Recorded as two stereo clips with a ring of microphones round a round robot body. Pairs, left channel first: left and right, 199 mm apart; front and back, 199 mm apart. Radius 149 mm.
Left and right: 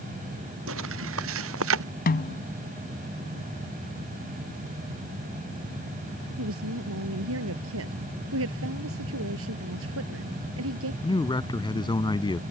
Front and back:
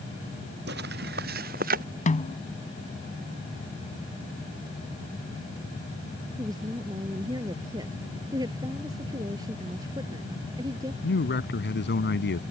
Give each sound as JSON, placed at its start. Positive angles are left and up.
{"t": 0.7, "sound": "footsteps", "azimuth_deg": -125}
{"t": 2.1, "sound": "a snare drum", "azimuth_deg": 50}
{"t": 6.4, "sound": "a woman speaking", "azimuth_deg": -105}
{"t": 11.0, "sound": "a man speaking", "azimuth_deg": 25}